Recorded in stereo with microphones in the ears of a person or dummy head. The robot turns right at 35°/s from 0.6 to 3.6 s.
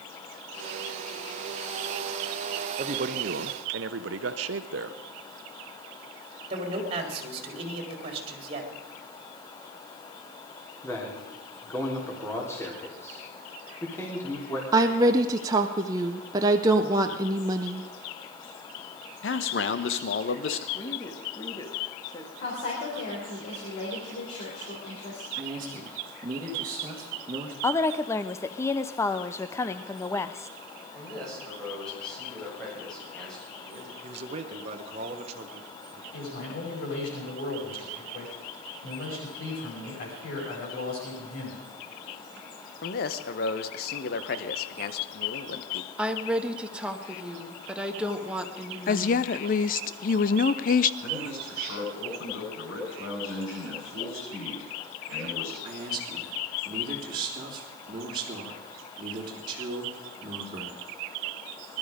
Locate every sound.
2.8 s a man speaking: 40° right (ahead or behind), 0.9 m; by 5.0 s 70° right (ahead or behind), 0.9 m
6.5 s a man speaking: 35° right (ahead or behind), 3.5 m
10.8 s a man speaking: 15° left (ahead or behind), 3 m
14.7 s a woman speaking: 20° right (ahead or behind), 0.6 m
19.2 s a man speaking: 65° left (ahead or behind), 1.2 m
20.7 s a woman speaking: 25° left (ahead or behind), 1.6 m
22.4 s a woman speaking: 55° left (ahead or behind), 3.5 m
25.4 s a man speaking: 20° right (ahead or behind), 1.8 m
27.6 s a woman speaking: 15° left (ahead or behind), 0.7 m
30.9 s a man speaking: 10° left (ahead or behind), 7.5 m
34.0 s a man speaking: 40° right (ahead or behind), 1.2 m
36.1 s a man speaking: 60° left (ahead or behind), 5.5 m
42.8 s a man speaking: 60° left (ahead or behind), 1.0 m
46.0 s a woman speaking: 5° right (ahead or behind), 1.3 m
48.9 s a woman speaking: 50° left (ahead or behind), 0.6 m
51.0 s a man speaking: 80° left, 9.5 m
55.6 s a man speaking: 30° right (ahead or behind), 3.5 m